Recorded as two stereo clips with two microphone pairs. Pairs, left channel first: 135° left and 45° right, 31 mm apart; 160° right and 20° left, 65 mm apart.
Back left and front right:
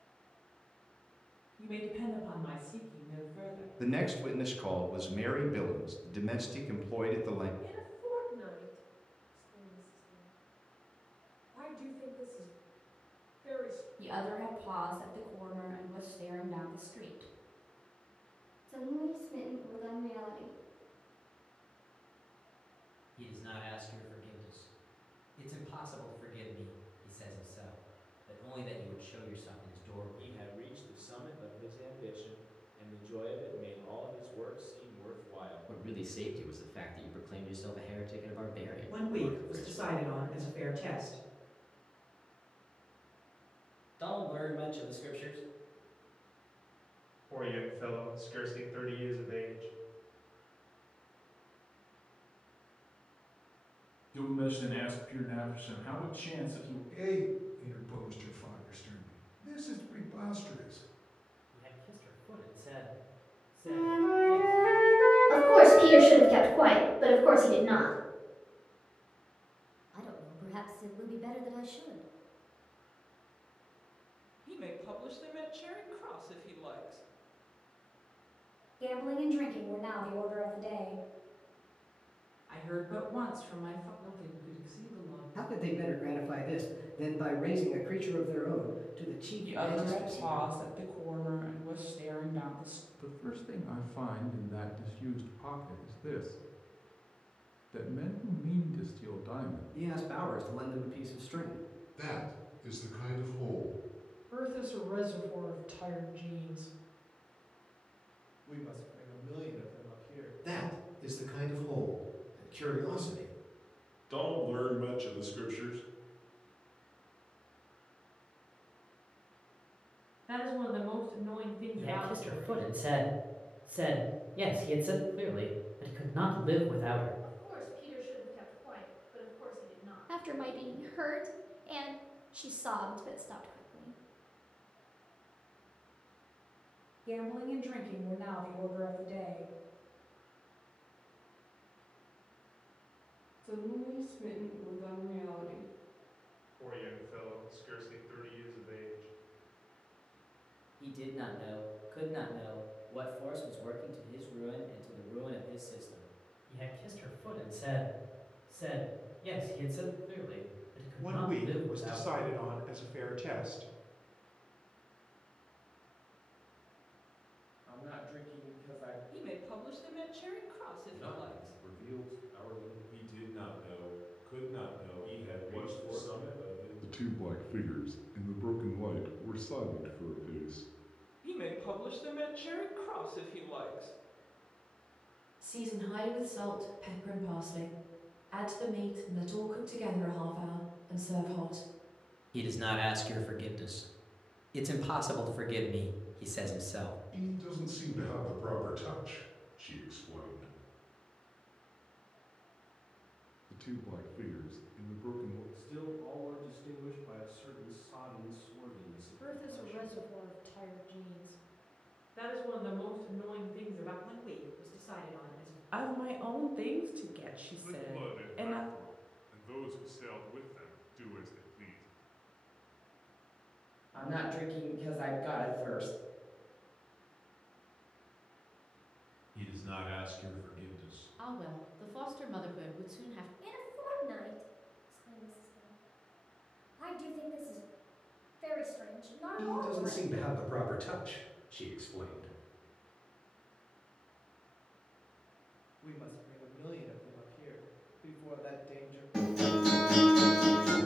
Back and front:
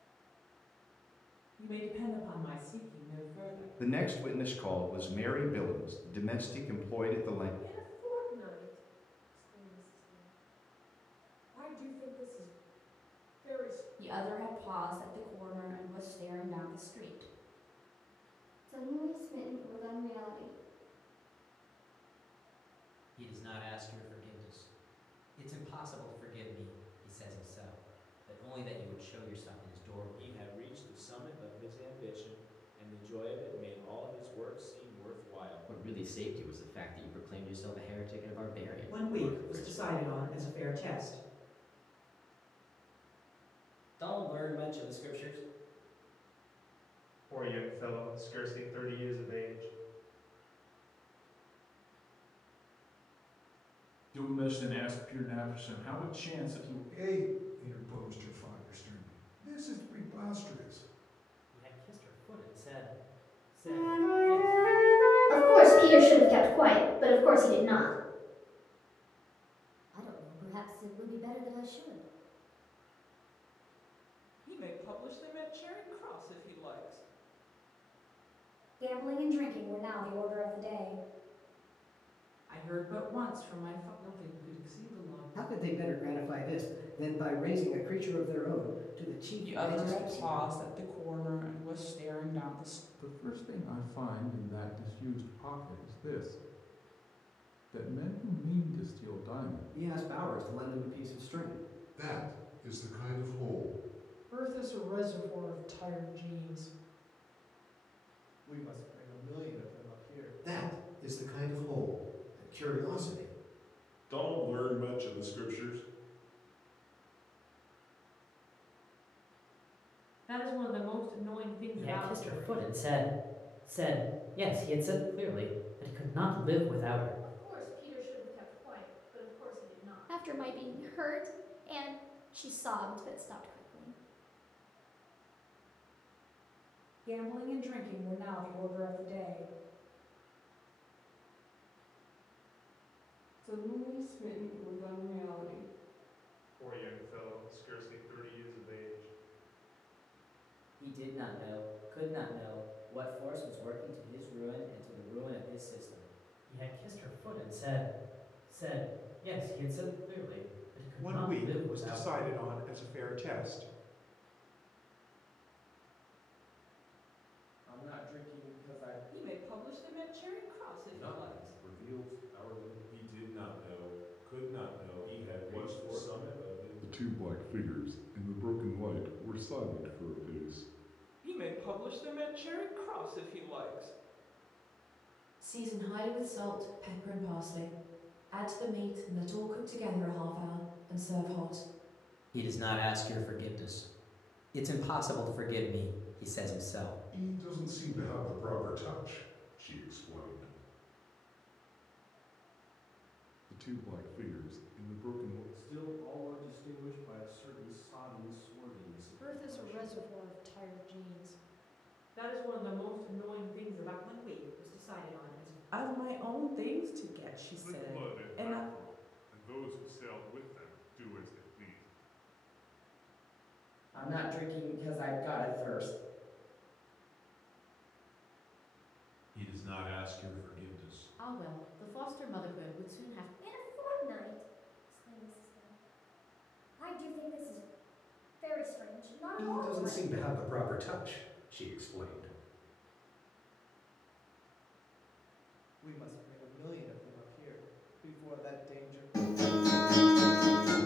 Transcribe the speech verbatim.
You may depend upon my seeking no further. The next witness called was Mary Billings, the domestic employed at the lamp. In a fortnight, exclaimed Missus Lee. I do think this is very strange. The other had paused at the corner and was staring down the street. Suddenly smitten with unreality. He does not ask your forgiveness. It's impossible to forgive me, he says himself, but only that you would show yourself in his doorway. He had reached the summit of his ambition, and the joy of it made all his work seem worthwhile. What really saved you was the fact that you proclaimed yourself a heretic and a barbarian. One week was decided on as a fair test. Donald learned much of the scriptures. Poor young fellow, scarcely thirty years of age. Gilgamesh then asked Peter Natterson how it chanced that he... Hey, interposed her father sternly. This is preposterous. He had kissed her foot and said... said yes. Of course, Peter should have kept quiet, but of course he did not. I don't know, perhaps it would be better that I should. He may publish them at Charing Cross if he likes. Gambling and drinking were now the order of the day. I heard but once from my father they could exceed the law. How could they better gratify this than by raising a creature of their own to the chief magistrate? The other had paused at the corner and was staring down the street. The first thing I find in that disused pocket is this: that men who mean to steal diamonds. He asked Bowers to lend them a piece of string. That is the kind of hole. Earth is a reservoir of tired genes. We must bring a million of them up here. That is the kind of hole. Curiosity. Don't learn much of the scriptures. That is one of the most annoying things he about kissed her foot and said, said, yes, he had said it clearly, that he could not live without her. Of course, Peter should have kept quiet, but of course he did not. After my being hurt, and she sobbed, but stopped quickly. Gambling and drinking were now the order of the day. Suddenly smitten with unreality. Poor young fellow, scarcely thirty years of age. He did not know, could not know, what force was working to his ruin and to the ruin of his system. He had kissed her foot and said, said, yes, he had said it clearly, that he could not live without her. One week was decided on as a fair test. I'm not drinking because I... He may publish them at Charing Cross if he likes. Revealed our he did not know, could not know, he had reached the summit of his... The two black figures in the broken light were silent for a pace. He may publish them at Charing Cross if he likes. Season highly with salt, pepper and parsley. Add to the meat and let all cook together a half hour and serve hot. He does not ask your forgiveness. It's impossible to forgive me, he says himself. He doesn't seem to have the proper touch, she explained. The two black figures in the broken wood. Still, all are distinguished by a certain sodden swarthiness. Earth is a reservoir of tired genes. That is one of the most annoying things about one week was decided on as I have my own things to get, she Split said. Blood and, and, I, and those who sailed with them do as they please. I'm not drinking because I've got a thirst. He does not ask your forgiveness. Ah well, the foster motherhood would soon have... In a fortnight, exclaimed Missus Bell. I do think this is very strange. Not at all. He doesn't seem to have the proper touch, she explained. We must bring a million of them up here before that danger...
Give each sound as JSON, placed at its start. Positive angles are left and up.
{"t": 1.6, "sound": "a woman speaking", "azimuth_deg": -155, "distance_m": 2.0}
{"t": 3.8, "sound": "a man speaking", "azimuth_deg": -130, "distance_m": 0.5}
{"t": 7.6, "sound": "a woman speaking", "azimuth_deg": -135, "distance_m": 1.9}
{"t": 14.0, "sound": "a woman speaking", "azimuth_deg": -25, "distance_m": 1.0}
{"t": 18.7, "sound": "a woman speaking", "azimuth_deg": 40, "distance_m": 1.8}
{"t": 23.2, "sound": "a man speaking", "azimuth_deg": 125, "distance_m": 1.1}
{"t": 30.2, "sound": "a man speaking", "azimuth_deg": -60, "distance_m": 0.7}
{"t": 35.7, "sound": "a man speaking", "azimuth_deg": 180, "distance_m": 0.7}
{"t": 38.9, "sound": "a man speaking", "azimuth_deg": -135, "distance_m": 1.7}
{"t": 44.0, "sound": "a man speaking", "azimuth_deg": 170, "distance_m": 1.3}
{"t": 47.3, "sound": "a man speaking", "azimuth_deg": -140, "distance_m": 1.9}
{"t": 54.1, "sound": "a man speaking", "azimuth_deg": 125, "distance_m": 0.9}
{"t": 56.9, "sound": "a man speaking", "azimuth_deg": 60, "distance_m": 1.3}
{"t": 61.5, "sound": "a man speaking", "azimuth_deg": -70, "distance_m": 0.6}
{"t": 63.7, "sound": "a flute", "azimuth_deg": 170, "distance_m": 0.6}
{"t": 65.3, "sound": "a woman speaking", "azimuth_deg": -115, "distance_m": 0.9}
{"t": 69.9, "sound": "a woman speaking", "azimuth_deg": 30, "distance_m": 0.7}
{"t": 74.5, "sound": "a woman speaking", "azimuth_deg": -135, "distance_m": 0.7}
{"t": 78.8, "sound": "a woman speaking", "azimuth_deg": 50, "distance_m": 1.8}
{"t": 82.5, "sound": "a woman speaking", "azimuth_deg": 25, "distance_m": 1.7}
{"t": 84.0, "sound": "a woman speaking", "azimuth_deg": -105, "distance_m": 0.9}
{"t": 85.3, "sound": "a man speaking", "azimuth_deg": -160, "distance_m": 0.7}
{"t": 89.4, "sound": "a woman speaking", "azimuth_deg": -70, "distance_m": 0.8}
{"t": 92.9, "sound": "a man speaking", "azimuth_deg": -165, "distance_m": 0.6}
{"t": 99.7, "sound": "a man speaking", "azimuth_deg": 40, "distance_m": 1.0}
{"t": 102.0, "sound": "a man speaking", "azimuth_deg": 65, "distance_m": 1.4}
{"t": 104.3, "sound": "a woman speaking", "azimuth_deg": 0, "distance_m": 1.0}
{"t": 108.5, "sound": "a woman speaking", "azimuth_deg": -150, "distance_m": 1.1}
{"t": 110.4, "sound": "a man speaking", "azimuth_deg": 20, "distance_m": 1.1}
{"t": 114.1, "sound": "a man speaking", "azimuth_deg": -135, "distance_m": 1.1}
{"t": 120.3, "sound": "a woman speaking", "azimuth_deg": -95, "distance_m": 0.9}
{"t": 121.8, "sound": "a man speaking", "azimuth_deg": -35, "distance_m": 0.8}
{"t": 127.2, "sound": "a woman speaking", "azimuth_deg": 15, "distance_m": 1.8}
{"t": 130.1, "sound": "a woman speaking", "azimuth_deg": -40, "distance_m": 0.5}
{"t": 137.1, "sound": "a woman speaking", "azimuth_deg": -35, "distance_m": 0.9}
{"t": 143.4, "sound": "a woman speaking", "azimuth_deg": 175, "distance_m": 1.2}
{"t": 146.6, "sound": "a man speaking", "azimuth_deg": -135, "distance_m": 1.3}
{"t": 150.8, "sound": "a man speaking", "azimuth_deg": 40, "distance_m": 0.9}
{"t": 156.5, "sound": "a man speaking", "azimuth_deg": 50, "distance_m": 1.8}
{"t": 161.0, "sound": "a man speaking", "azimuth_deg": -25, "distance_m": 0.6}
{"t": 167.7, "sound": "a woman speaking", "azimuth_deg": -135, "distance_m": 0.8}
{"t": 169.1, "sound": "a woman speaking", "azimuth_deg": 50, "distance_m": 0.7}
{"t": 170.9, "sound": "a man speaking", "azimuth_deg": 175, "distance_m": 0.9}
{"t": 172.9, "sound": "a man speaking", "azimuth_deg": 70, "distance_m": 1.0}
{"t": 175.0, "sound": "a man speaking", "azimuth_deg": 10, "distance_m": 1.7}
{"t": 176.8, "sound": "a man speaking", "azimuth_deg": 85, "distance_m": 0.5}
{"t": 181.2, "sound": "a woman speaking", "azimuth_deg": 90, "distance_m": 0.8}
{"t": 185.4, "sound": "a woman speaking", "azimuth_deg": 20, "distance_m": 1.5}
{"t": 192.3, "sound": "a man speaking", "azimuth_deg": -135, "distance_m": 0.6}
{"t": 197.1, "sound": "a man speaking", "azimuth_deg": -130, "distance_m": 1.7}
{"t": 203.5, "sound": "a man speaking", "azimuth_deg": 125, "distance_m": 0.5}
{"t": 205.5, "sound": "a man speaking", "azimuth_deg": -155, "distance_m": 1.7}
{"t": 209.2, "sound": "a woman speaking", "azimuth_deg": 120, "distance_m": 0.6}
{"t": 212.2, "sound": "a woman speaking", "azimuth_deg": -170, "distance_m": 1.5}
{"t": 214.0, "sound": "a man speaking", "azimuth_deg": 85, "distance_m": 0.7}
{"t": 215.7, "sound": "a woman speaking", "azimuth_deg": -10, "distance_m": 0.5}
{"t": 217.6, "sound": "a man speaking", "azimuth_deg": -145, "distance_m": 0.5}
{"t": 223.9, "sound": "a woman speaking", "azimuth_deg": -160, "distance_m": 1.9}
{"t": 229.3, "sound": "a man speaking", "azimuth_deg": -35, "distance_m": 1.0}
{"t": 231.2, "sound": "a woman speaking", "azimuth_deg": -115, "distance_m": 0.6}
{"t": 233.4, "sound": "a woman speaking", "azimuth_deg": -135, "distance_m": 1.0}
{"t": 239.4, "sound": "a man speaking", "azimuth_deg": 155, "distance_m": 1.0}
{"t": 245.8, "sound": "a woman speaking", "azimuth_deg": 155, "distance_m": 0.7}
{"t": 249.1, "sound": "a guitar", "azimuth_deg": -145, "distance_m": 1.7}